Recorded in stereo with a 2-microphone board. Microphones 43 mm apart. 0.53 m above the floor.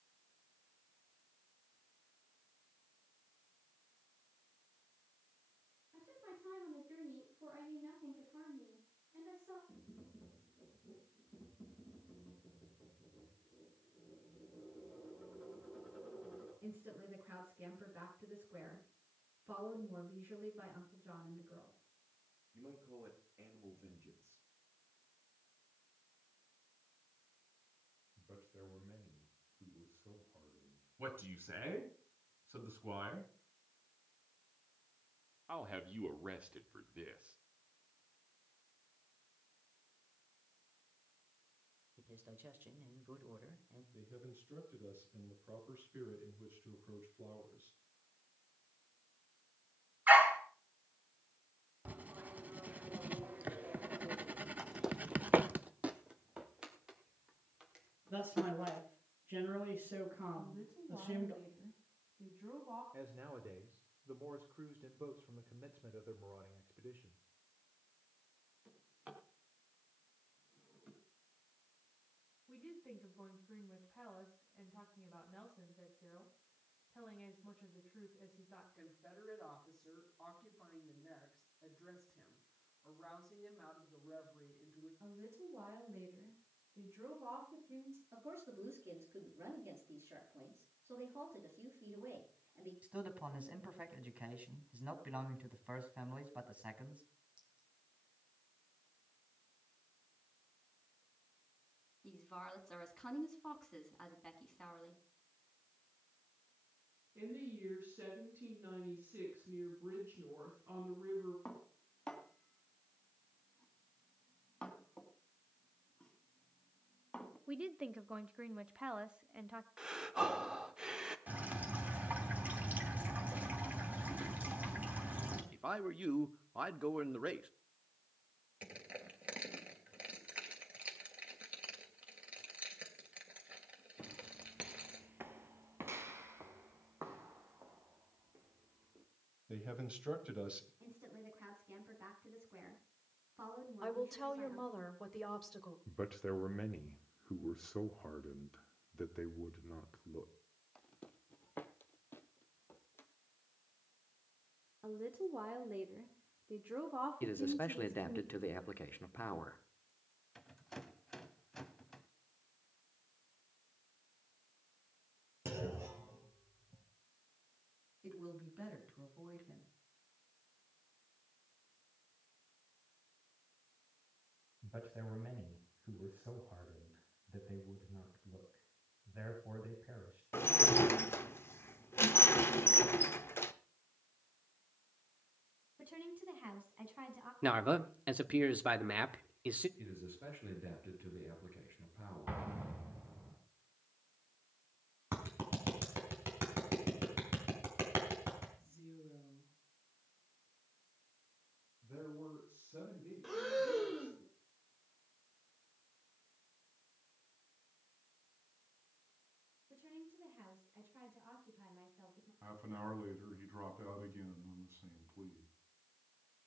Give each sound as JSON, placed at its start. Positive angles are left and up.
{"t": 5.9, "sound": "a woman speaking", "side_deg": -80, "distance_m": 8.0}
{"t": 9.7, "sound": "tapping", "side_deg": -10, "distance_m": 6.0}
{"t": 16.6, "sound": "a woman speaking", "side_deg": -60, "distance_m": 8.0}
{"t": 22.5, "sound": "a man speaking", "side_deg": -80, "distance_m": 8.0}
{"t": 28.2, "sound": "a man speaking", "side_deg": -70, "distance_m": 9.5}
{"t": 31.0, "sound": "a man speaking", "side_deg": -60, "distance_m": 5.0}
{"t": 35.5, "sound": "a man speaking", "side_deg": -30, "distance_m": 1.2}
{"t": 42.0, "sound": "a man speaking", "side_deg": -55, "distance_m": 2.0}
{"t": 43.9, "sound": "a man speaking", "side_deg": -65, "distance_m": 8.5}
{"t": 50.1, "sound": "a dog barking", "side_deg": -40, "distance_m": 3.0}
{"t": 51.9, "sound": "writing", "side_deg": -40, "distance_m": 0.5}
{"t": 54.6, "sound": "footsteps", "side_deg": -10, "distance_m": 1.3}
{"t": 58.1, "sound": "a man speaking", "side_deg": -60, "distance_m": 9.5}
{"t": 60.4, "sound": "a woman speaking", "side_deg": -50, "distance_m": 3.0}
{"t": 62.9, "sound": "a man speaking", "side_deg": -55, "distance_m": 1.5}
{"t": 68.7, "sound": "a drawer", "side_deg": -30, "distance_m": 3.0}
{"t": 72.5, "sound": "a woman speaking", "side_deg": -5, "distance_m": 4.0}
{"t": 78.7, "sound": "a woman speaking", "side_deg": 5, "distance_m": 5.0}
{"t": 85.0, "sound": "a woman speaking", "side_deg": -85, "distance_m": 8.5}
{"t": 88.1, "sound": "a woman speaking", "side_deg": -80, "distance_m": 8.5}
{"t": 92.8, "sound": "a man speaking", "side_deg": -35, "distance_m": 3.0}
{"t": 97.4, "sound": "a clink", "side_deg": -20, "distance_m": 4.0}
{"t": 102.0, "sound": "a woman speaking", "side_deg": 5, "distance_m": 4.0}
{"t": 107.2, "sound": "a woman speaking", "side_deg": -75, "distance_m": 6.0}
{"t": 111.5, "sound": "dishes clattering", "side_deg": 20, "distance_m": 2.5}
{"t": 117.5, "sound": "a woman speaking", "side_deg": -25, "distance_m": 0.8}
{"t": 119.8, "sound": "breathing", "side_deg": -20, "distance_m": 1.0}
{"t": 121.3, "sound": "dripping", "side_deg": -40, "distance_m": 3.0}
{"t": 125.5, "sound": "a man speaking", "side_deg": -25, "distance_m": 0.7}
{"t": 128.6, "sound": "crushing", "side_deg": -35, "distance_m": 2.5}
{"t": 134.0, "sound": "footsteps", "side_deg": 20, "distance_m": 0.7}
{"t": 139.5, "sound": "a man speaking", "side_deg": -25, "distance_m": 2.5}
{"t": 140.8, "sound": "a woman speaking", "side_deg": -70, "distance_m": 5.0}
{"t": 143.8, "sound": "a woman speaking", "side_deg": 5, "distance_m": 2.0}
{"t": 145.9, "sound": "a man speaking", "side_deg": 5, "distance_m": 0.9}
{"t": 150.8, "sound": "footsteps", "side_deg": 20, "distance_m": 0.9}
{"t": 154.8, "sound": "a woman speaking", "side_deg": -45, "distance_m": 1.5}
{"t": 157.2, "sound": "a man speaking", "side_deg": 45, "distance_m": 1.1}
{"t": 160.3, "sound": "a rattle", "side_deg": 10, "distance_m": 1.0}
{"t": 165.4, "sound": "a clunk", "side_deg": -75, "distance_m": 3.0}
{"t": 168.0, "sound": "a woman speaking", "side_deg": -35, "distance_m": 5.0}
{"t": 174.6, "sound": "a man speaking", "side_deg": -45, "distance_m": 4.0}
{"t": 180.3, "sound": "dishes clattering", "side_deg": 60, "distance_m": 0.7}
{"t": 185.8, "sound": "a woman speaking", "side_deg": -40, "distance_m": 3.5}
{"t": 187.4, "sound": "a man speaking", "side_deg": -35, "distance_m": 0.8}
{"t": 189.8, "sound": "a man speaking", "side_deg": -60, "distance_m": 8.5}
{"t": 192.3, "sound": "an explosion", "side_deg": -50, "distance_m": 3.5}
{"t": 195.1, "sound": "a clap", "side_deg": -70, "distance_m": 4.5}
{"t": 198.6, "sound": "a woman speaking", "side_deg": -75, "distance_m": 7.0}
{"t": 201.8, "sound": "a man speaking", "side_deg": -65, "distance_m": 10.0}
{"t": 203.2, "sound": "breathing", "side_deg": -5, "distance_m": 1.9}
{"t": 209.7, "sound": "a woman speaking", "side_deg": -60, "distance_m": 9.5}
{"t": 212.4, "sound": "a man speaking", "side_deg": -75, "distance_m": 4.5}